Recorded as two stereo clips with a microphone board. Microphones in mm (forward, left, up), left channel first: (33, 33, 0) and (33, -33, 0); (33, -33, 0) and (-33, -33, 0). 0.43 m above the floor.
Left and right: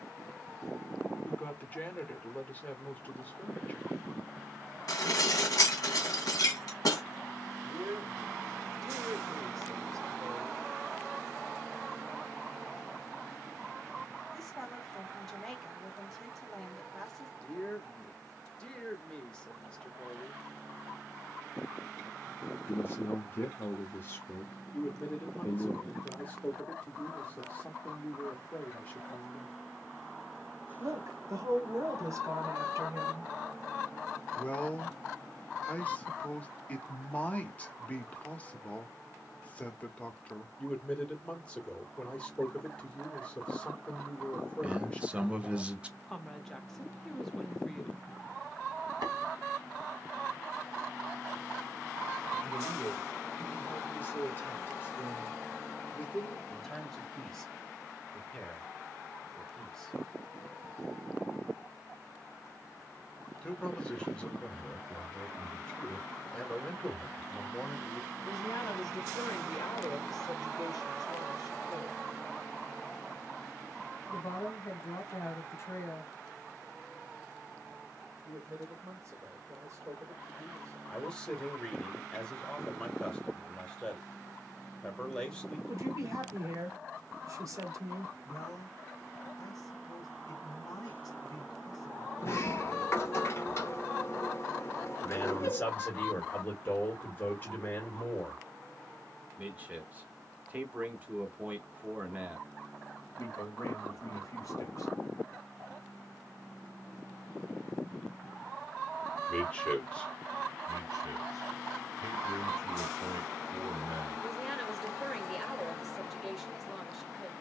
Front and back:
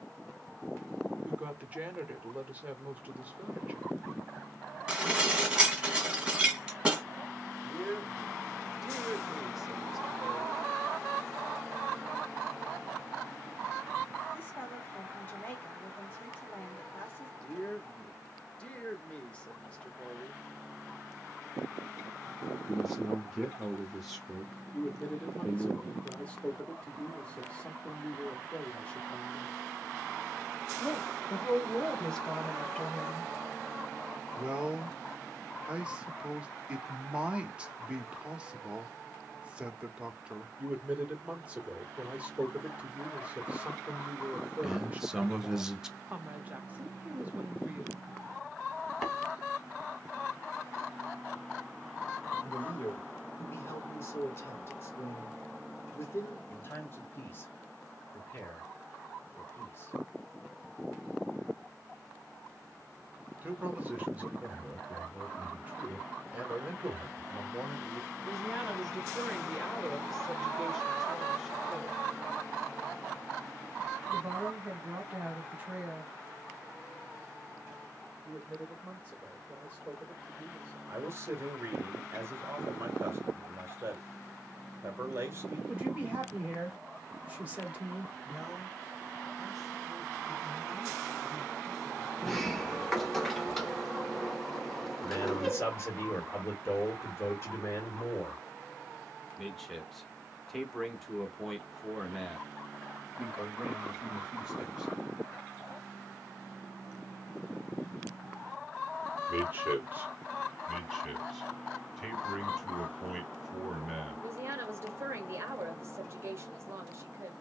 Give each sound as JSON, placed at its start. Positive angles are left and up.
{"t": 1.2, "sound": "a woman speaking", "azimuth_deg": 135, "distance_m": 1.0}
{"t": 4.9, "sound": "dishes clattering", "azimuth_deg": 105, "distance_m": 1.4}
{"t": 7.6, "sound": "a woman speaking", "azimuth_deg": -95, "distance_m": 1.3}
{"t": 14.3, "sound": "a woman speaking", "azimuth_deg": 10, "distance_m": 1.4}
{"t": 17.4, "sound": "a woman speaking", "azimuth_deg": 40, "distance_m": 0.9}
{"t": 22.7, "sound": "a man speaking", "azimuth_deg": 100, "distance_m": 0.9}
{"t": 24.7, "sound": "a man speaking", "azimuth_deg": 50, "distance_m": 0.8}
{"t": 30.8, "sound": "a woman speaking", "azimuth_deg": -80, "distance_m": 1.5}
{"t": 34.4, "sound": "a man speaking", "azimuth_deg": 130, "distance_m": 0.9}
{"t": 40.6, "sound": "a man speaking", "azimuth_deg": 140, "distance_m": 1.1}
{"t": 44.6, "sound": "a man speaking", "azimuth_deg": -120, "distance_m": 0.7}
{"t": 46.1, "sound": "a woman speaking", "azimuth_deg": 165, "distance_m": 0.8}
{"t": 49.0, "sound": "tapping", "azimuth_deg": -90, "distance_m": 1.3}
{"t": 52.4, "sound": "a man speaking", "azimuth_deg": 40, "distance_m": 1.9}
{"t": 56.5, "sound": "a man speaking", "azimuth_deg": 15, "distance_m": 1.5}
{"t": 63.4, "sound": "a man speaking", "azimuth_deg": 150, "distance_m": 1.4}
{"t": 68.2, "sound": "a woman speaking", "azimuth_deg": 90, "distance_m": 1.9}
{"t": 74.1, "sound": "a woman speaking", "azimuth_deg": 120, "distance_m": 1.3}
{"t": 78.2, "sound": "a man speaking", "azimuth_deg": -115, "distance_m": 2.0}
{"t": 80.9, "sound": "a man speaking", "azimuth_deg": 160, "distance_m": 1.1}
{"t": 85.7, "sound": "a man speaking", "azimuth_deg": -115, "distance_m": 2.0}
{"t": 88.2, "sound": "a man speaking", "azimuth_deg": 90, "distance_m": 2.0}
{"t": 92.2, "sound": "a sliding door", "azimuth_deg": 85, "distance_m": 0.8}
{"t": 95.0, "sound": "a man speaking", "azimuth_deg": 40, "distance_m": 2.0}
{"t": 99.4, "sound": "a man speaking", "azimuth_deg": -85, "distance_m": 1.0}
{"t": 103.2, "sound": "a man speaking", "azimuth_deg": 100, "distance_m": 1.8}
{"t": 109.3, "sound": "a man speaking", "azimuth_deg": 150, "distance_m": 1.1}
{"t": 110.7, "sound": "a man speaking", "azimuth_deg": -100, "distance_m": 2.5}
{"t": 114.2, "sound": "a woman speaking", "azimuth_deg": -175, "distance_m": 1.1}